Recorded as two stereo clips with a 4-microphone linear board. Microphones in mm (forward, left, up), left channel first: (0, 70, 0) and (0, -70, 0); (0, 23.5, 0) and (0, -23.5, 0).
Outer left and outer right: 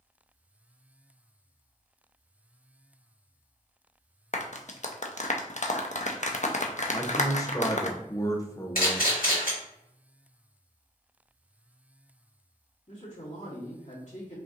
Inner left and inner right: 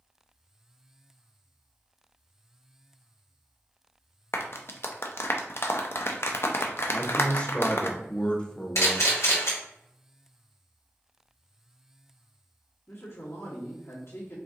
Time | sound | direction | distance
4.3 | a clap | 60° left (ahead or behind) | 0.6 m
6.9 | a man speaking | 25° left (ahead or behind) | 0.8 m
8.8 | a camera shutter | 80° left | 1.9 m
12.9 | a man speaking | 55° left (ahead or behind) | 1.9 m